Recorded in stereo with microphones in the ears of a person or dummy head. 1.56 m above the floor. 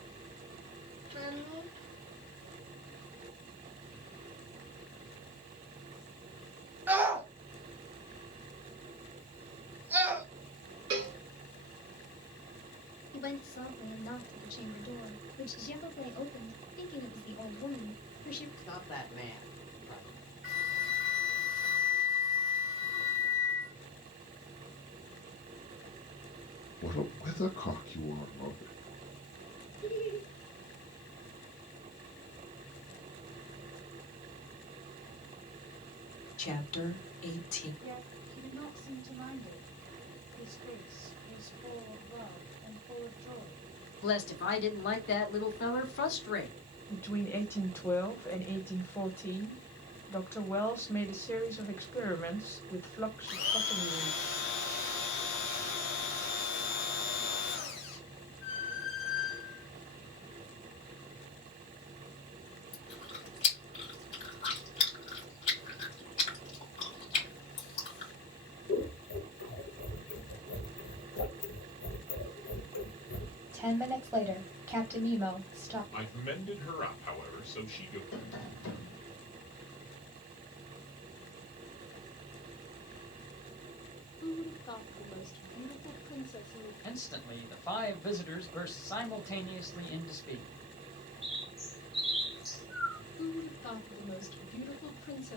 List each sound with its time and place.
1.1 s a child speaking: 20° right (ahead or behind), 0.7 m
6.9 s a shout: 10° right (ahead or behind), 0.9 m
10.9 s a cowbell: 20° right (ahead or behind), 0.6 m
13.1 s a woman speaking: 50° left (ahead or behind), 1.2 m
18.6 s a man speaking: 20° left (ahead or behind), 1.1 m
20.4 s a flute: 30° right (ahead or behind), 1.8 m
26.8 s a man speaking: 40° left (ahead or behind), 0.6 m
29.8 s laughter: 70° left (ahead or behind), 2 m
36.4 s a woman speaking: 40° left (ahead or behind), 1.6 m
37.8 s a woman speaking: 15° right (ahead or behind), 1.0 m
44.0 s a woman speaking: 60° left (ahead or behind), 0.9 m
46.9 s a woman speaking: 10° left (ahead or behind), 0.8 m
53.3 s a blender: 50° left (ahead or behind), 0.5 m
58.4 s a squeak: 70° left (ahead or behind), 1.7 m
62.7 s chewing: 35° left (ahead or behind), 1.9 m
68.7 s scissors: 75° left (ahead or behind), 1.4 m
73.5 s a woman speaking: 5° right (ahead or behind), 1.0 m
75.9 s a man speaking: 30° left (ahead or behind), 1.5 m
78.1 s tapping: 75° left (ahead or behind), 1.3 m
84.2 s a woman speaking: 20° left (ahead or behind), 0.6 m
86.8 s a man speaking: 15° left (ahead or behind), 1.2 m
91.2 s a bird: 5° right (ahead or behind), 0.5 m
93.2 s a woman speaking: 45° left (ahead or behind), 1.5 m